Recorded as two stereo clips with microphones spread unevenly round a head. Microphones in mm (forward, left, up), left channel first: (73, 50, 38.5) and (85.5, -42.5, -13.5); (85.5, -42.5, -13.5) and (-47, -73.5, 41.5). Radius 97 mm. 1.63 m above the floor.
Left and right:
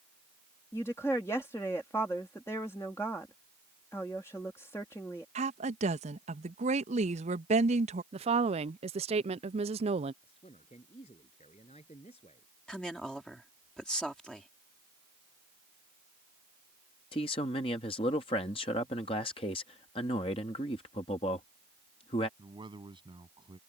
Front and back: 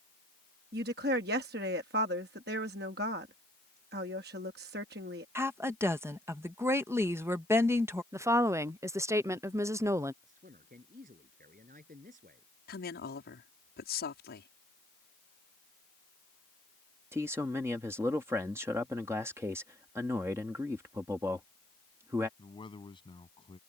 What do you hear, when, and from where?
0.7 s a woman speaking: 175° left
5.3 s a woman speaking: 100° right
8.1 s a woman speaking: 95° right
10.2 s a man speaking: 145° left
12.7 s a woman speaking: 15° left
17.1 s a man speaking: 120° left
22.4 s a man speaking: 45° right